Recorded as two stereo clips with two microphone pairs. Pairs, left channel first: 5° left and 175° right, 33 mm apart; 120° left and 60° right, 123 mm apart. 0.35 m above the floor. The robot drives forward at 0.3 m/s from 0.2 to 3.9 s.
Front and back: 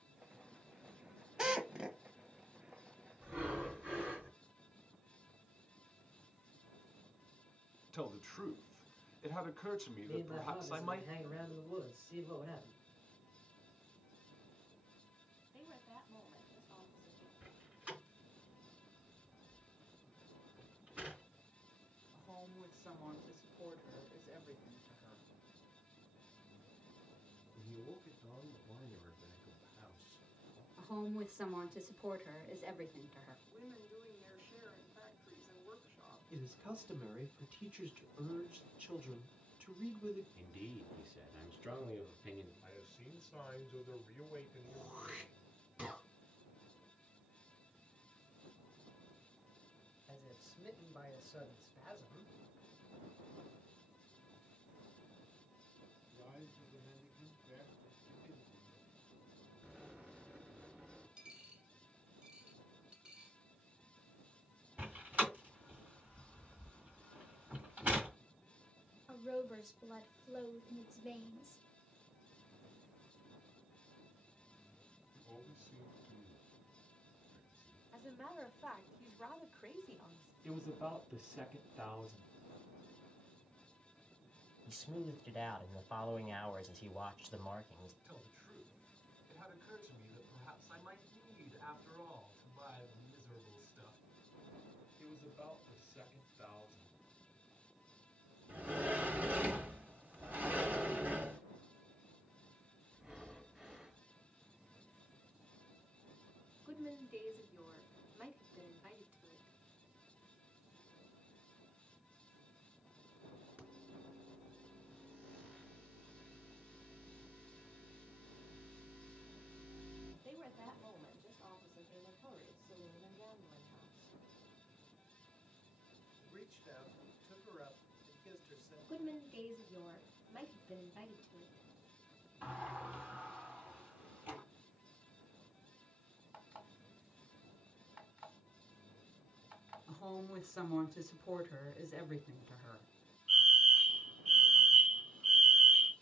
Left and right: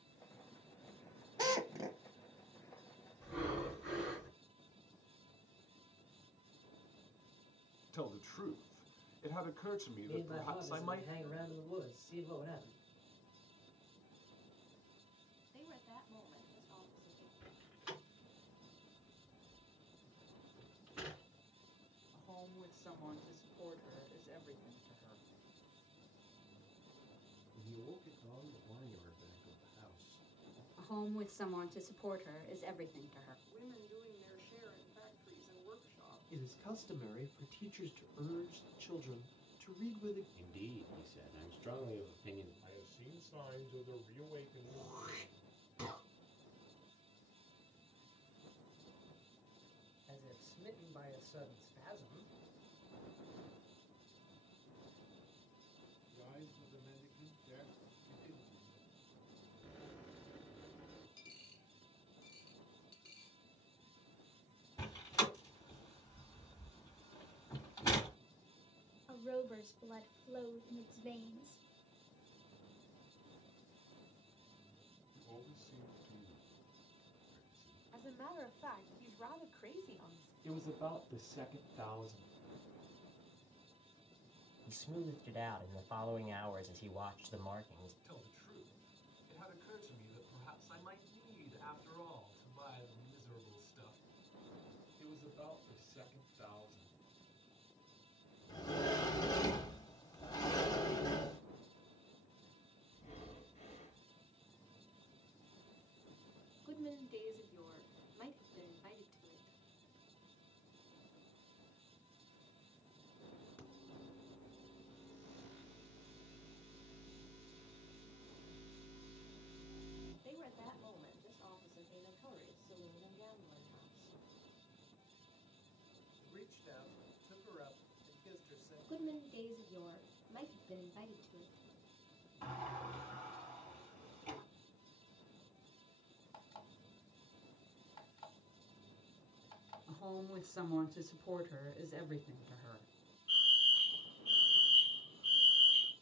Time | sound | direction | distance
1.4 | a drill | 110° right | 0.8 m
3.2 | breathing | 140° right | 3 m
7.9 | a man speaking | 90° left | 0.9 m
10.1 | a man speaking | 150° right | 3.5 m
15.5 | a woman speaking | 135° right | 3 m
17.4 | a door slam | 140° right | 3 m
22.1 | a woman speaking | 150° right | 1.0 m
27.5 | a man speaking | 125° right | 2.5 m
30.8 | a woman speaking | 150° right | 1.0 m
33.5 | a woman speaking | 160° right | 2.5 m
36.3 | a man speaking | 170° right | 1.4 m
40.4 | a man speaking | 120° right | 2 m
42.6 | a man speaking | 80° right | 1.0 m
44.6 | throat clearing | 140° right | 3.5 m
50.1 | a man speaking | 105° right | 1.2 m
56.1 | a man speaking | 140° right | 2.5 m
59.6 | an explosion | 140° right | 3 m
61.2 | a dropped coin | 115° right | 1.5 m
64.8 | a door slam | straight behind | 1.7 m
69.1 | a woman speaking | 115° right | 1.0 m
75.1 | a man speaking | 145° right | 2.5 m
77.9 | a woman speaking | 165° left | 0.9 m
80.4 | a man speaking | 120° right | 2.5 m
84.7 | a man speaking | 105° right | 1.1 m
88.0 | a man speaking | 155° right | 4 m
95.0 | a man speaking | 130° right | 3.5 m
98.5 | a sliding door | 175° left | 0.8 m
102.9 | breathing | 120° left | 1.5 m
106.7 | a woman speaking | 145° right | 2.5 m
113.6 | a microwave | 165° right | 3 m
120.2 | a woman speaking | 155° right | 2.5 m
126.2 | a man speaking | 140° left | 1.3 m
128.9 | a woman speaking | 120° right | 3 m
132.4 | a sliding door | 155° right | 3.5 m
136.3 | an alarm clock | 170° left | 1.8 m
139.9 | a woman speaking | 95° right | 1.2 m
143.3 | a fire alarm | 140° left | 2.5 m